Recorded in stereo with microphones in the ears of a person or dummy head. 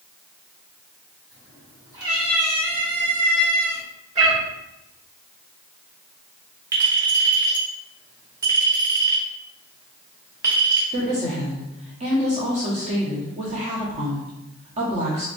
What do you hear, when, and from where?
1.3 s a cat meowing: 15° right (ahead or behind), 1.3 m; by 3.8 s 50° right (ahead or behind), 2.5 m
4.2 s a cat meowing: 50° right (ahead or behind), 1.9 m
6.7 s a clink: 25° right (ahead or behind), 1.2 m
10.9 s a woman speaking: 35° right (ahead or behind), 1.2 m